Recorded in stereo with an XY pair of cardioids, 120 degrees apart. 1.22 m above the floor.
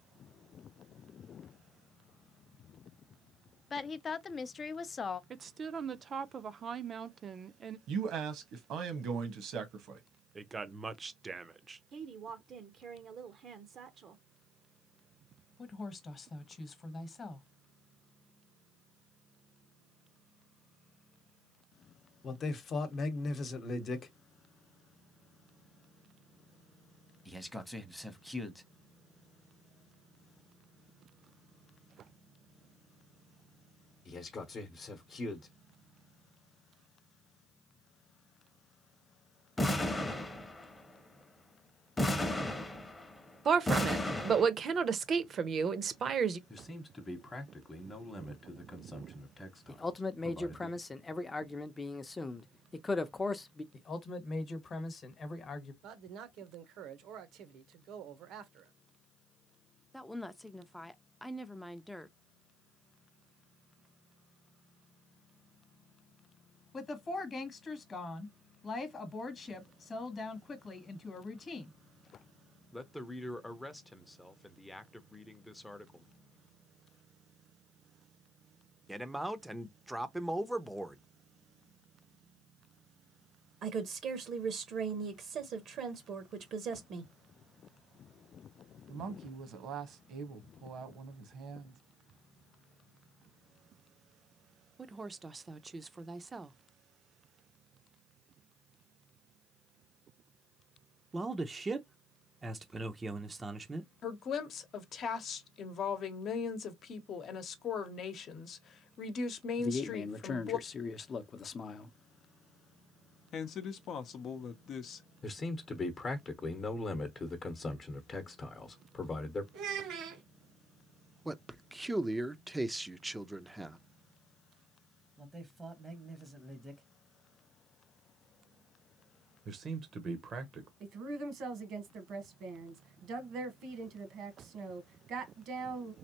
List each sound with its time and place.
3.7 s a woman speaking: 35° left, 0.5 m
5.3 s a woman speaking: 35° right, 0.5 m
7.9 s a man speaking: 65° right, 1.2 m
10.3 s a man speaking: 25° right, 0.6 m
11.9 s a woman speaking: 50° right, 0.7 m
15.6 s a woman speaking: 35° left, 1.2 m
22.2 s a man speaking: 45° left, 1.0 m
27.2 s a man speaking: straight ahead, 0.9 m
34.0 s a man speaking: 40° left, 0.9 m
39.6 s an explosion: 15° left, 0.9 m
43.5 s a woman speaking: 40° right, 0.7 m
46.5 s a man speaking: 15° left, 1.0 m
49.7 s a man speaking: 20° left, 0.7 m
53.7 s a man speaking: 40° left, 1.1 m
55.8 s a man speaking: 70° right, 0.9 m
59.9 s a woman speaking: 5° left, 0.6 m
66.7 s a woman speaking: 35° left, 1.2 m
72.7 s a man speaking: 10° left, 0.7 m
78.9 s a man speaking: 5° right, 0.6 m
83.6 s a woman speaking: 55° right, 0.9 m
88.9 s a woman speaking: 60° right, 1.1 m
94.8 s a woman speaking: 20° right, 0.6 m
101.1 s a man speaking: 20° right, 0.6 m
104.0 s a woman speaking: 55° left, 0.9 m
109.6 s a man speaking: 40° left, 0.7 m
113.3 s a man speaking: 55° left, 0.6 m
115.2 s a man speaking: 35° left, 0.9 m
119.5 s a child speaking: 70° right, 1.3 m
121.2 s a man speaking: 10° right, 0.5 m
125.2 s a man speaking: 10° right, 0.8 m
129.4 s a man speaking: 40° right, 0.8 m
130.8 s a woman speaking: 65° right, 1.3 m